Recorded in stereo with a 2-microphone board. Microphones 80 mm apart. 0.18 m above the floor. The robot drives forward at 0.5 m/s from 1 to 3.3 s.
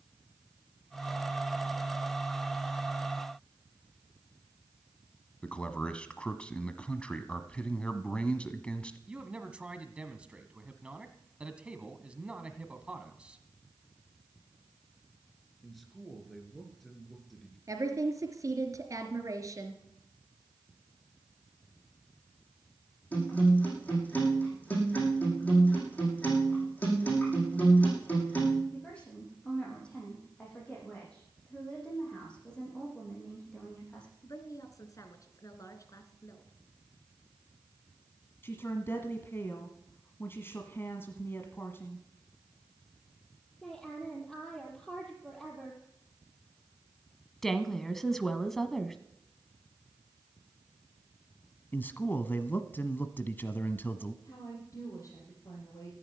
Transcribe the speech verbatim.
The cleverest crooks in the country are pitting their brains against... You have never tried to demonstrate to a hypnotic that a table is not a hippopotamus. In school, they looked and looked at each other. Everything succeeded to admiration. The person, owner or tenant, I forget which, who lived in the house was an old woman named Doña Cusp. Bring me up some sandwiches and a large glass of milk. She turned deadly pale when she shook hands with me at parting. May Anna and I are parted forever. Danglars as well as others. In school, they looked and looked at each other until... Del- How I do wish I could find a way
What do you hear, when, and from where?
5.4 s a man speaking: 15° left (ahead or behind), 1.2 m
9.1 s a man speaking: 15° right (ahead or behind), 1.5 m
15.6 s a man speaking: centre (ahead or behind), 3.5 m
17.7 s a woman speaking: 45° right (ahead or behind), 3 m
23.1 s a guitar: 20° left (ahead or behind), 8.5 m
28.7 s a woman speaking: 10° left (ahead or behind), 9 m
34.2 s a woman speaking: 50° left (ahead or behind), 2.5 m
38.4 s a woman speaking: 30° left (ahead or behind), 1.4 m
43.6 s a woman speaking: 5° left (ahead or behind), 4 m
47.4 s a woman speaking: 5° left (ahead or behind), 1.1 m
51.7 s a man speaking: 25° left (ahead or behind), 1.1 m
54.2 s a woman speaking: 40° left (ahead or behind), 5.5 m